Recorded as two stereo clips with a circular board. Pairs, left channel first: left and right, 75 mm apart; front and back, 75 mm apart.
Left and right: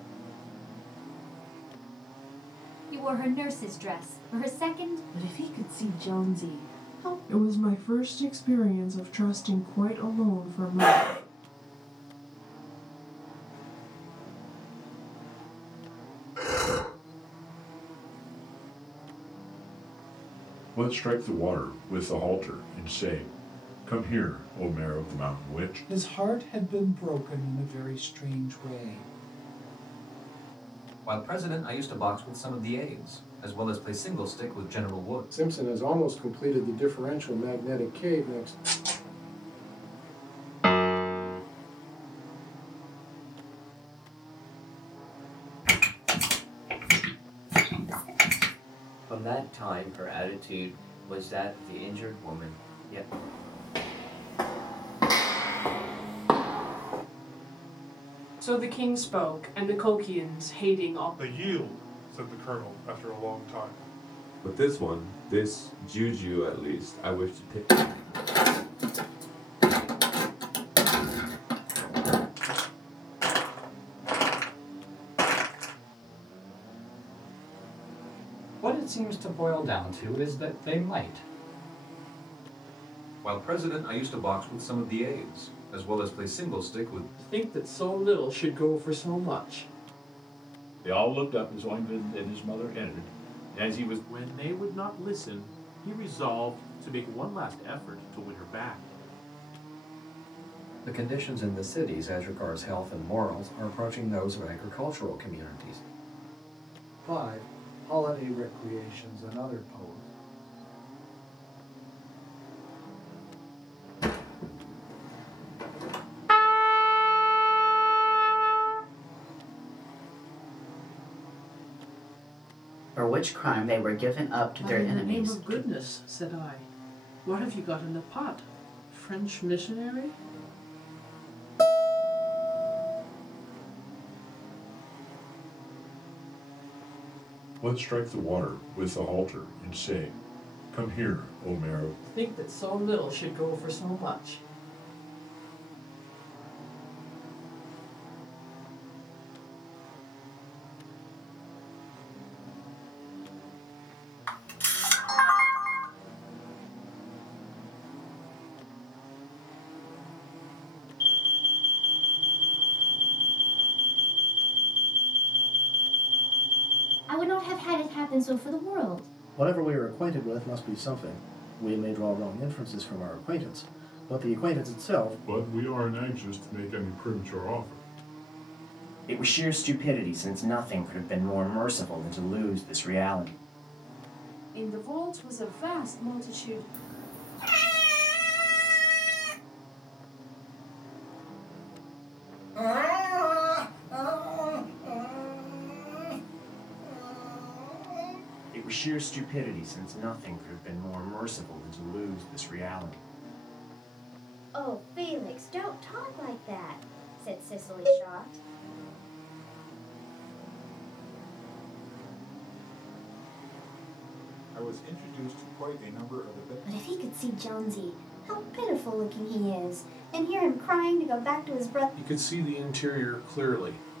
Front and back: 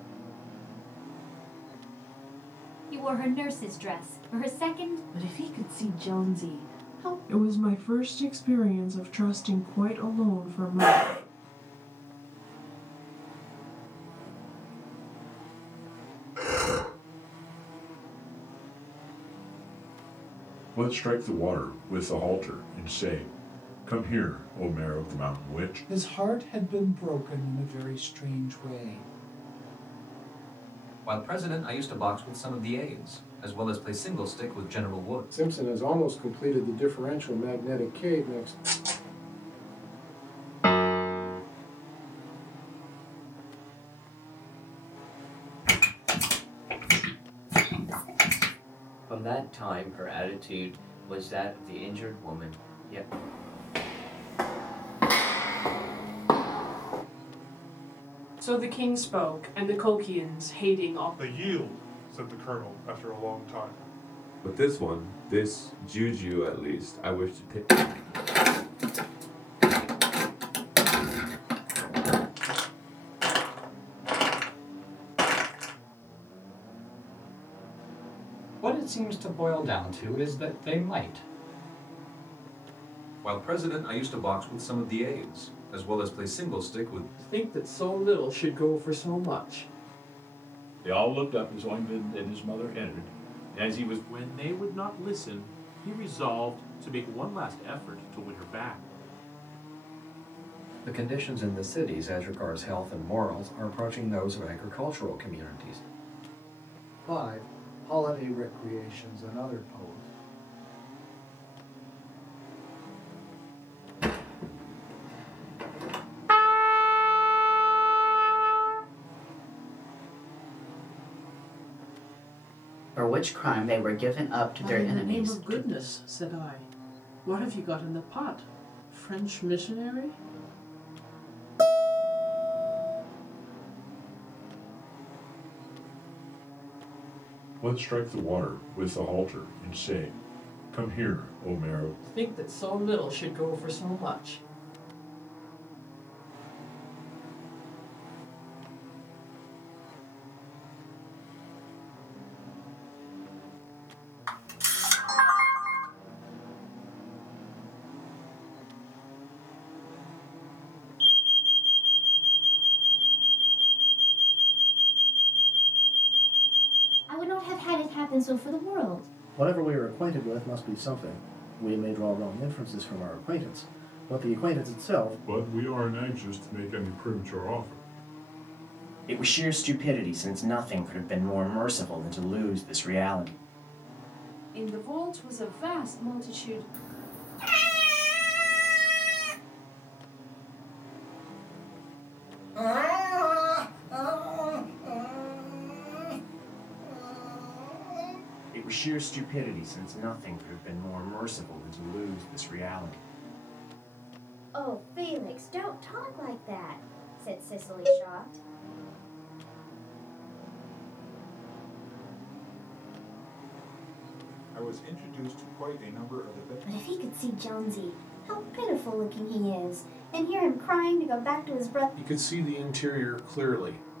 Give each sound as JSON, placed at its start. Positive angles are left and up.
{"t": 2.9, "sound": "a woman speaking", "azimuth_deg": -60, "distance_m": 1.3}
{"t": 5.1, "sound": "a woman speaking", "azimuth_deg": 110, "distance_m": 1.2}
{"t": 7.3, "sound": "a woman speaking", "azimuth_deg": 85, "distance_m": 1.9}
{"t": 10.8, "sound": "a scream", "azimuth_deg": 150, "distance_m": 1.6}
{"t": 16.4, "sound": "breathing", "azimuth_deg": 130, "distance_m": 1.5}
{"t": 20.8, "sound": "a man speaking", "azimuth_deg": 30, "distance_m": 1.0}
{"t": 25.9, "sound": "a woman speaking", "azimuth_deg": 135, "distance_m": 1.1}
{"t": 31.1, "sound": "a man speaking", "azimuth_deg": 95, "distance_m": 1.8}
{"t": 35.3, "sound": "a man speaking", "azimuth_deg": -45, "distance_m": 1.1}
{"t": 38.6, "sound": "tearing paper", "azimuth_deg": 145, "distance_m": 1.1}
{"t": 40.6, "sound": "a piano", "azimuth_deg": 5, "distance_m": 0.9}
{"t": 45.6, "sound": "a pop", "azimuth_deg": -5, "distance_m": 1.5}
{"t": 49.1, "sound": "a man speaking", "azimuth_deg": -105, "distance_m": 1.6}
{"t": 53.1, "sound": "footsteps", "azimuth_deg": 95, "distance_m": 1.5}
{"t": 58.4, "sound": "a woman speaking", "azimuth_deg": 150, "distance_m": 1.7}
{"t": 61.2, "sound": "a man speaking", "azimuth_deg": -130, "distance_m": 0.9}
{"t": 64.4, "sound": "a man speaking", "azimuth_deg": 80, "distance_m": 2.0}
{"t": 67.7, "sound": "a clunk", "azimuth_deg": 95, "distance_m": 0.7}
{"t": 72.4, "sound": "a crack", "azimuth_deg": 85, "distance_m": 1.0}
{"t": 78.6, "sound": "a man speaking", "azimuth_deg": 80, "distance_m": 2.0}
{"t": 83.2, "sound": "a man speaking", "azimuth_deg": -90, "distance_m": 1.5}
{"t": 87.2, "sound": "a woman speaking", "azimuth_deg": 0, "distance_m": 1.2}
{"t": 90.8, "sound": "a man speaking", "azimuth_deg": 125, "distance_m": 1.0}
{"t": 94.1, "sound": "a man speaking", "azimuth_deg": 80, "distance_m": 1.8}
{"t": 100.8, "sound": "a man speaking", "azimuth_deg": 115, "distance_m": 1.6}
{"t": 107.1, "sound": "a man speaking", "azimuth_deg": -95, "distance_m": 1.3}
{"t": 114.0, "sound": "a sliding door", "azimuth_deg": 110, "distance_m": 0.6}
{"t": 116.3, "sound": "a trumpet", "azimuth_deg": 165, "distance_m": 0.6}
{"t": 123.0, "sound": "a man speaking", "azimuth_deg": -130, "distance_m": 1.1}
{"t": 124.6, "sound": "a woman speaking", "azimuth_deg": 155, "distance_m": 1.7}
{"t": 131.6, "sound": "a guitar", "azimuth_deg": 135, "distance_m": 0.9}
{"t": 137.6, "sound": "a man speaking", "azimuth_deg": 180, "distance_m": 1.4}
{"t": 142.0, "sound": "a woman speaking", "azimuth_deg": 90, "distance_m": 1.8}
{"t": 154.3, "sound": "a camera shutter", "azimuth_deg": 145, "distance_m": 2.0}
{"t": 161.0, "sound": "an alarm", "azimuth_deg": 90, "distance_m": 1.7}
{"t": 167.1, "sound": "a woman speaking", "azimuth_deg": 15, "distance_m": 1.5}
{"t": 169.4, "sound": "a man speaking", "azimuth_deg": 170, "distance_m": 1.1}
{"t": 175.3, "sound": "a man speaking", "azimuth_deg": 150, "distance_m": 1.8}
{"t": 179.1, "sound": "a man speaking", "azimuth_deg": 100, "distance_m": 1.2}
{"t": 184.5, "sound": "a woman speaking", "azimuth_deg": 115, "distance_m": 1.8}
{"t": 186.7, "sound": "a cat meowing", "azimuth_deg": 75, "distance_m": 1.2}
{"t": 192.6, "sound": "crying", "azimuth_deg": 85, "distance_m": 1.3}
{"t": 198.5, "sound": "a man speaking", "azimuth_deg": 5, "distance_m": 1.2}
{"t": 204.5, "sound": "a woman speaking", "azimuth_deg": -160, "distance_m": 1.0}
{"t": 207.8, "sound": "a cowbell", "azimuth_deg": 95, "distance_m": 1.8}
{"t": 214.5, "sound": "a man speaking", "azimuth_deg": -100, "distance_m": 1.6}
{"t": 216.7, "sound": "a woman speaking", "azimuth_deg": 0, "distance_m": 1.1}
{"t": 222.0, "sound": "a man speaking", "azimuth_deg": 140, "distance_m": 1.4}